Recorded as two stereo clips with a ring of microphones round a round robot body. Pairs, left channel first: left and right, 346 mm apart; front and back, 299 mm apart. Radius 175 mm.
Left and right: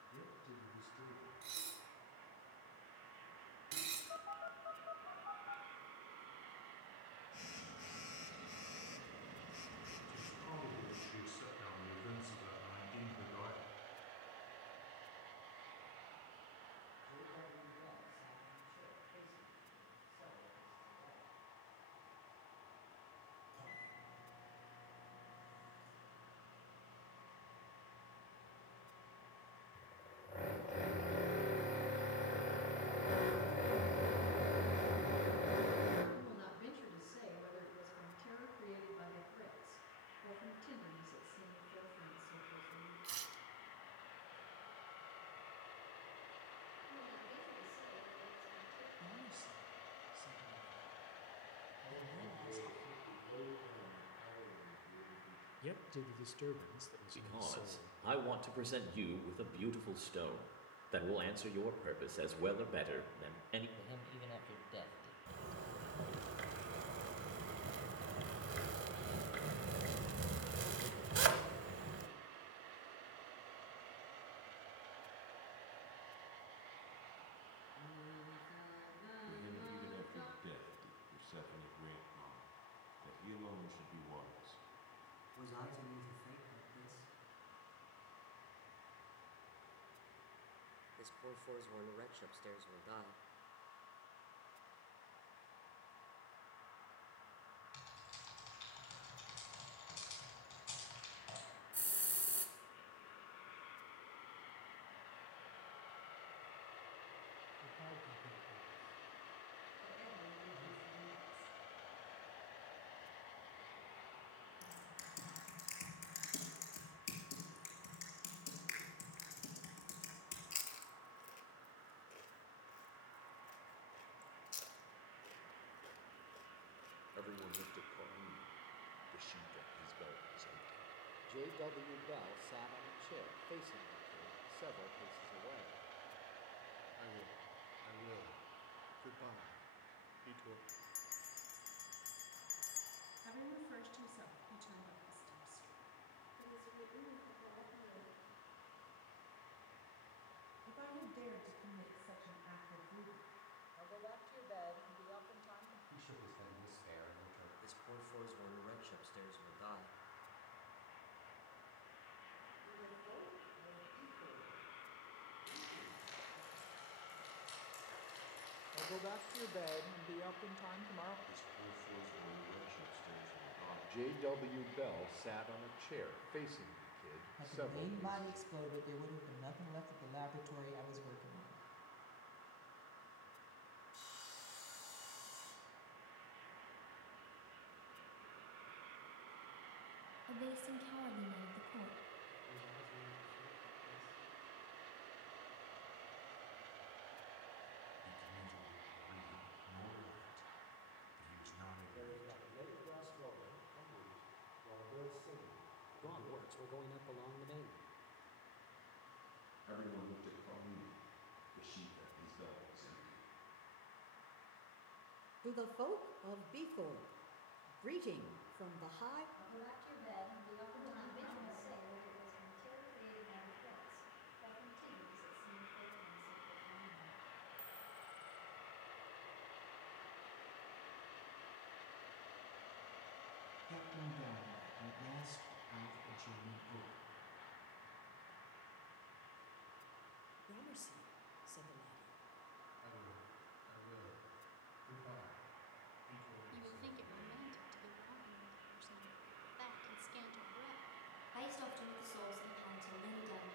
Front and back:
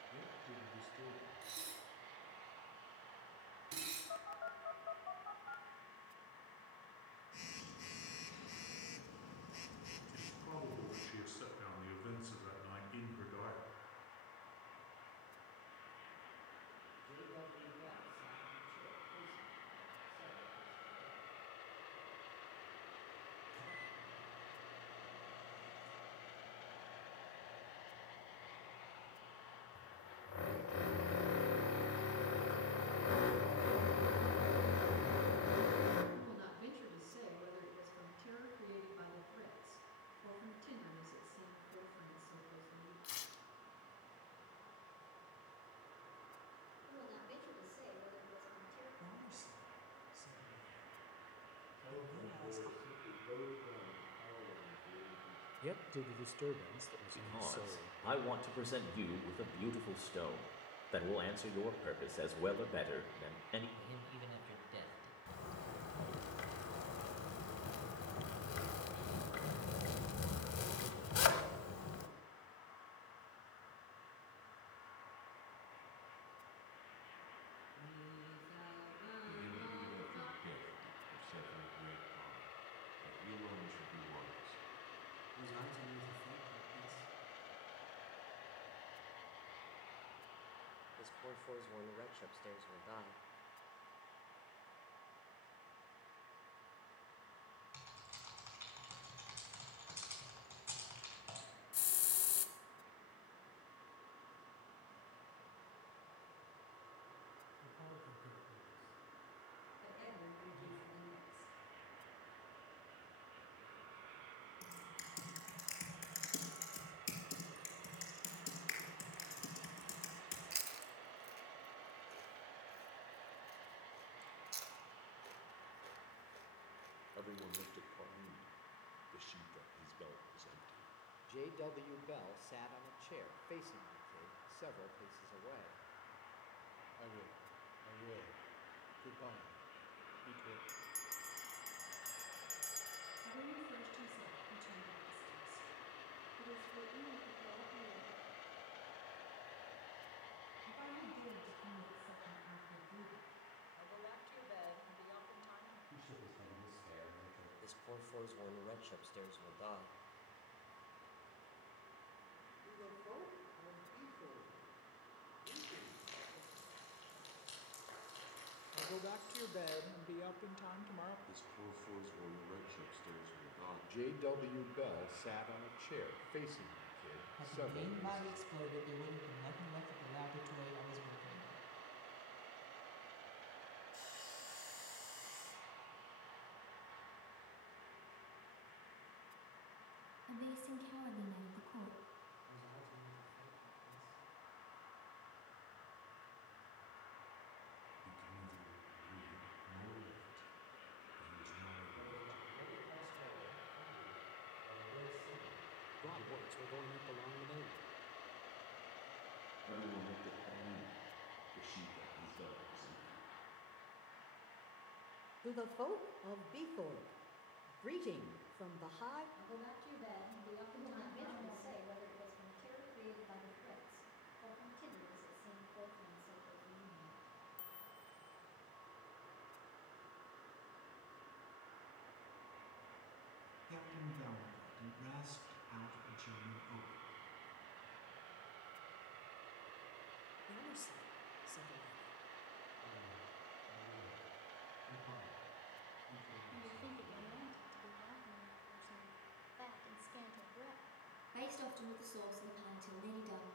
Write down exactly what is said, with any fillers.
It's probable that she had set down the events of that night in her diary. Yep, due to the disturbance that was in his soul. Because I want to present you with a beautiful stone that will answer your purpose as well or better than any... Him even after death. His poor forsworn wretch upstairs will die. Everyone looked at Carlene. The sheath at his belt was empty. J W Bell sat on a chair, facing the kid, several paces away. I will. I will. Goodbye. Me too. Having refreshed himself, he turned up the stairs. It is written that the God will. If I had dared to commit such an act of duty, I'll go back to your bed and be up in time. He shook his head in despair and returned. This poor forsworn wretch upstairs will die. I'll go back to your bed and be up in time tomorrow. This poor forsworn wretch upstairs will die. J W Bell sat on a chair, facing the kid. As the main bomb exploded, there would have been nothing left of the laboratory I was working in. A racing cowardly man of the court. He can neither read nor write, but he was not aware. Rob, works. We're going up along the bank. Everyone looked at Carlene. The sheep that he's done was empty. To the folk of Beethorpe, greeting from the high... Go back to your bed and be up in time. I will say whether it was material created by the prince, but continues its same faith and sacred phenomenon. Captain Bell at last out a German oak. Gramercy, said the lady. I will. I will. Goodbye. You would think it romantic to be partnered with a person fat and scant of breath. Faced often with the source of the pine till nearly done,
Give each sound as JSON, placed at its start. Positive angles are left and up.
{"t": 0.1, "sound": "a man speaking", "azimuth_deg": 130, "distance_m": 5.0}
{"t": 1.4, "sound": "dishes clattering", "azimuth_deg": -135, "distance_m": 4.5}
{"t": 4.1, "sound": "a phone buzzing", "azimuth_deg": 40, "distance_m": 1.4}
{"t": 10.1, "sound": "a man speaking", "azimuth_deg": 50, "distance_m": 4.0}
{"t": 17.0, "sound": "a man speaking", "azimuth_deg": 85, "distance_m": 8.5}
{"t": 23.5, "sound": "a microwave", "azimuth_deg": 100, "distance_m": 7.0}
{"t": 29.8, "sound": "a drill", "azimuth_deg": 25, "distance_m": 2.5}
{"t": 36.1, "sound": "a woman speaking", "azimuth_deg": 145, "distance_m": 5.0}
{"t": 43.0, "sound": "tearing paper", "azimuth_deg": -35, "distance_m": 1.0}
{"t": 46.9, "sound": "a woman speaking", "azimuth_deg": 120, "distance_m": 8.5}
{"t": 49.0, "sound": "a woman speaking", "azimuth_deg": -165, "distance_m": 3.0}
{"t": 51.7, "sound": "a man speaking", "azimuth_deg": 100, "distance_m": 9.0}
{"t": 55.6, "sound": "a man speaking", "azimuth_deg": 100, "distance_m": 1.1}
{"t": 57.1, "sound": "a man speaking", "azimuth_deg": -70, "distance_m": 1.1}
{"t": 63.8, "sound": "a man speaking", "azimuth_deg": 165, "distance_m": 1.9}
{"t": 65.3, "sound": "a zipper", "azimuth_deg": -40, "distance_m": 1.2}
{"t": 77.8, "sound": "singing", "azimuth_deg": 30, "distance_m": 4.5}
{"t": 79.3, "sound": "a man speaking", "azimuth_deg": -170, "distance_m": 2.5}
{"t": 85.3, "sound": "a man speaking", "azimuth_deg": 50, "distance_m": 3.5}
{"t": 91.0, "sound": "a man speaking", "azimuth_deg": -85, "distance_m": 0.9}
{"t": 97.7, "sound": "typing on a keyboard", "azimuth_deg": 100, "distance_m": 4.0}
{"t": 101.7, "sound": "a hiss", "azimuth_deg": 5, "distance_m": 1.5}
{"t": 107.6, "sound": "a man speaking", "azimuth_deg": 170, "distance_m": 2.0}
{"t": 109.8, "sound": "a woman speaking", "azimuth_deg": 45, "distance_m": 6.5}
{"t": 114.6, "sound": "typing on a keyboard", "azimuth_deg": 50, "distance_m": 3.5}
{"t": 120.5, "sound": "chewing", "azimuth_deg": 145, "distance_m": 1.4}
{"t": 127.2, "sound": "a man speaking", "azimuth_deg": -130, "distance_m": 1.3}
{"t": 131.3, "sound": "a man speaking", "azimuth_deg": -35, "distance_m": 1.0}
{"t": 137.0, "sound": "a man speaking", "azimuth_deg": -60, "distance_m": 1.0}
{"t": 140.7, "sound": "a bell", "azimuth_deg": 90, "distance_m": 0.9}
{"t": 143.2, "sound": "a woman speaking", "azimuth_deg": -145, "distance_m": 4.5}
{"t": 146.4, "sound": "a woman speaking", "azimuth_deg": 105, "distance_m": 9.0}
{"t": 150.7, "sound": "a woman speaking", "azimuth_deg": -150, "distance_m": 2.5}
{"t": 153.8, "sound": "a woman speaking", "azimuth_deg": 15, "distance_m": 2.0}
{"t": 155.9, "sound": "a man speaking", "azimuth_deg": -115, "distance_m": 1.8}
{"t": 157.6, "sound": "a man speaking", "azimuth_deg": 65, "distance_m": 1.6}
{"t": 162.7, "sound": "a woman speaking", "azimuth_deg": 105, "distance_m": 9.0}
{"t": 165.5, "sound": "frying", "azimuth_deg": 50, "distance_m": 8.0}
{"t": 168.7, "sound": "a woman speaking", "azimuth_deg": 15, "distance_m": 1.0}
{"t": 171.3, "sound": "a man speaking", "azimuth_deg": 105, "distance_m": 3.5}
{"t": 173.9, "sound": "a man speaking", "azimuth_deg": -5, "distance_m": 1.2}
{"t": 177.4, "sound": "a woman speaking", "azimuth_deg": -170, "distance_m": 2.5}
{"t": 183.9, "sound": "sawing", "azimuth_deg": 65, "distance_m": 3.5}
{"t": 190.3, "sound": "a woman speaking", "azimuth_deg": -140, "distance_m": 2.0}
{"t": 192.5, "sound": "a man speaking", "azimuth_deg": -160, "distance_m": 6.5}
{"t": 198.1, "sound": "a man speaking", "azimuth_deg": -125, "distance_m": 2.5}
{"t": 201.9, "sound": "a man speaking", "azimuth_deg": -165, "distance_m": 7.5}
{"t": 206.0, "sound": "a man speaking", "azimuth_deg": 40, "distance_m": 1.1}
{"t": 209.7, "sound": "a man speaking", "azimuth_deg": 70, "distance_m": 4.0}
{"t": 215.4, "sound": "a woman speaking", "azimuth_deg": -95, "distance_m": 1.1}
{"t": 219.4, "sound": "a woman speaking", "azimuth_deg": 80, "distance_m": 7.5}
{"t": 220.7, "sound": "a woman speaking", "azimuth_deg": 85, "distance_m": 10.0}
{"t": 227.6, "sound": "a chime", "azimuth_deg": -5, "distance_m": 1.4}
{"t": 233.7, "sound": "a man speaking", "azimuth_deg": 155, "distance_m": 4.0}
{"t": 240.5, "sound": "a woman speaking", "azimuth_deg": 40, "distance_m": 1.5}
{"t": 242.8, "sound": "a man speaking", "azimuth_deg": -155, "distance_m": 7.0}
{"t": 246.5, "sound": "a woman speaking", "azimuth_deg": -100, "distance_m": 1.5}
{"t": 251.3, "sound": "a woman speaking", "azimuth_deg": 120, "distance_m": 4.0}